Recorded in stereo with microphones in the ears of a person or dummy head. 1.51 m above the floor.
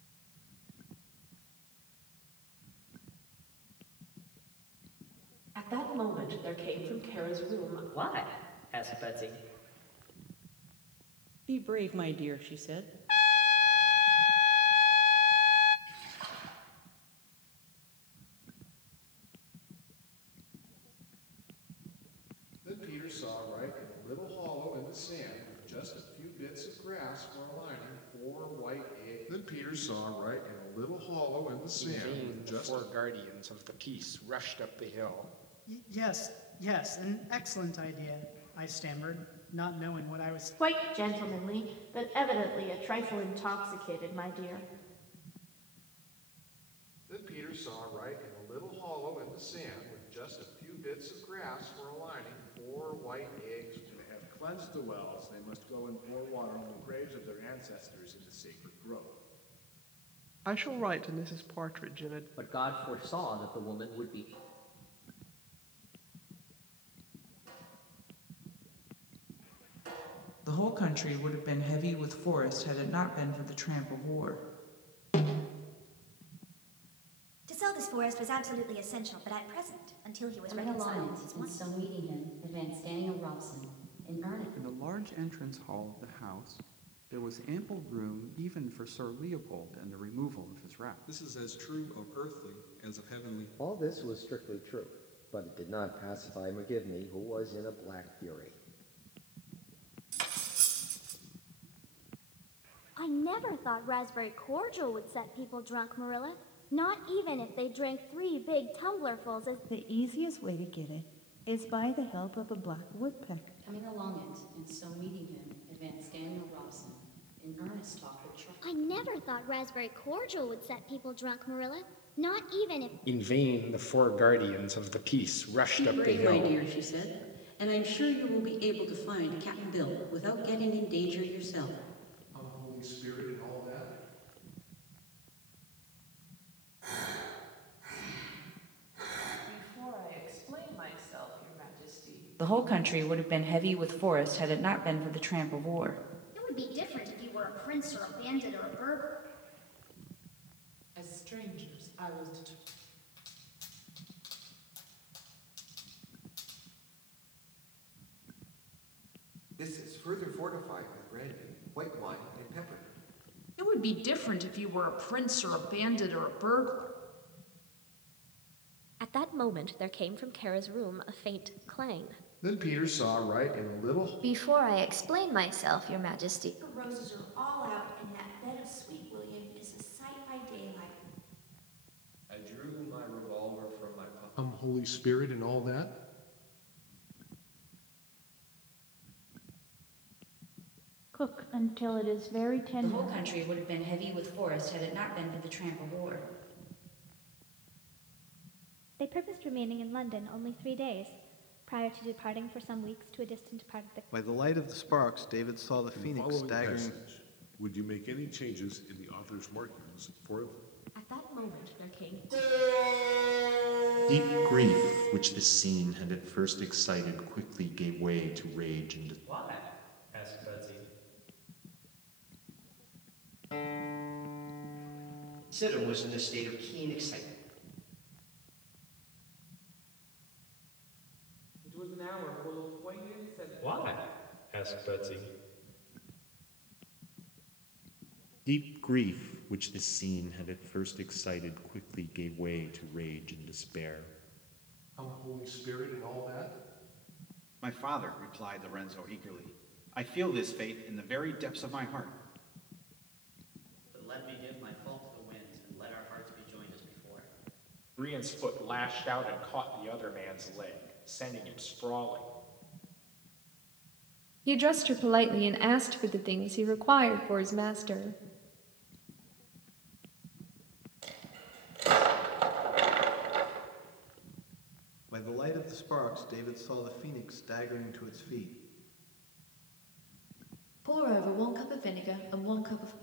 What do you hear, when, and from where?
5.5 s a woman speaking: 20° right (ahead or behind), 9 m
7.9 s a man speaking: 10° left (ahead or behind), 4.5 m
11.5 s a woman speaking: 35° right (ahead or behind), 1.1 m
13.1 s a trumpet: 35° left (ahead or behind), 0.6 m
15.9 s a splash: 60° right (ahead or behind), 4.5 m
22.6 s a man speaking: 50° left (ahead or behind), 3.5 m
29.3 s a man speaking: 70° left (ahead or behind), 2 m
31.8 s a man speaking: 80° right, 1.5 m
35.7 s a man speaking: 65° left (ahead or behind), 1.2 m
40.6 s a woman speaking: 10° left (ahead or behind), 1.8 m
47.1 s a man speaking: 10° left (ahead or behind), 6 m
53.9 s a man speaking: 70° left (ahead or behind), 2.5 m
60.5 s a woman speaking: 5° right (ahead or behind), 0.9 m
62.4 s a man speaking: 20° left (ahead or behind), 1.2 m
64.3 s a cupboard door: 50° right (ahead or behind), 10 m
70.5 s a woman speaking: 75° left (ahead or behind), 1.4 m
75.1 s a snare drum: 35° left (ahead or behind), 1.8 m
77.5 s a woman speaking: 80° right, 2.5 m
80.5 s a woman speaking: 25° right (ahead or behind), 8 m
84.6 s a man speaking: 55° right (ahead or behind), 1.1 m
91.1 s a man speaking: 65° left (ahead or behind), 1.9 m
93.6 s a man speaking: 20° left (ahead or behind), 1.0 m
100.1 s cutlery clinking: 45° right (ahead or behind), 2 m
103.0 s a woman speaking: 25° left (ahead or behind), 0.6 m
109.7 s a woman speaking: 25° left (ahead or behind), 0.8 m
113.6 s a woman speaking: 55° right (ahead or behind), 8 m
118.6 s a woman speaking: 30° left (ahead or behind), 0.8 m
123.1 s a man speaking: 55° left (ahead or behind), 1.1 m
125.8 s a woman speaking: 85° left, 4 m
132.3 s a man speaking: 75° right (ahead or behind), 9 m
136.8 s a gasp: 70° right (ahead or behind), 7 m
139.5 s a woman speaking: 20° right (ahead or behind), 7.5 m
142.4 s a woman speaking: 20° right (ahead or behind), 1.8 m
146.3 s a woman speaking: 55° left (ahead or behind), 3.5 m
150.9 s a woman speaking: 70° right (ahead or behind), 7.5 m
152.7 s a pop: 20° left (ahead or behind), 5.5 m
159.6 s a man speaking: 35° right (ahead or behind), 4 m
163.6 s a woman speaking: 80° left, 1.7 m
169.0 s a woman speaking: 55° right (ahead or behind), 0.7 m
172.4 s a man speaking: 50° left (ahead or behind), 1.4 m
174.2 s a woman speaking: 75° right (ahead or behind), 1.4 m
176.6 s a woman speaking: 65° right (ahead or behind), 6 m
182.3 s a man speaking: 70° right (ahead or behind), 6.5 m
184.4 s a man speaking: 75° left (ahead or behind), 0.8 m
191.1 s a woman speaking: 10° left (ahead or behind), 0.8 m
192.8 s a woman speaking: 50° right (ahead or behind), 5.5 m
199.0 s a woman speaking: 45° right (ahead or behind), 0.7 m
204.1 s a man speaking: 65° left (ahead or behind), 0.7 m
205.9 s a man speaking: 65° left (ahead or behind), 1.2 m
210.9 s a woman speaking: 80° left, 1.8 m
212.3 s a shout: 75° right (ahead or behind), 7 m
214.1 s a man speaking: 80° right, 1.8 m
219.3 s a man speaking: 45° right (ahead or behind), 8 m
223.5 s a guitar: 25° left (ahead or behind), 1.8 m
225.5 s a man speaking: 50° right (ahead or behind), 8.5 m
231.6 s a woman speaking: 10° left (ahead or behind), 5 m
233.6 s a man speaking: 40° left (ahead or behind), 6 m
238.5 s a man speaking: 45° left (ahead or behind), 0.9 m
245.0 s a man speaking: 25° right (ahead or behind), 9 m
247.6 s a man speaking: 5° right (ahead or behind), 2.5 m
253.9 s a man speaking: 80° right, 6.5 m
258.0 s a man speaking: 5° left (ahead or behind), 3 m
264.5 s a woman speaking: 20° right (ahead or behind), 1.5 m
271.0 s a dropped coin: 40° right (ahead or behind), 1.7 m
275.1 s a man speaking: 70° left (ahead or behind), 1.6 m
280.9 s a woman speaking: 65° left (ahead or behind), 2 m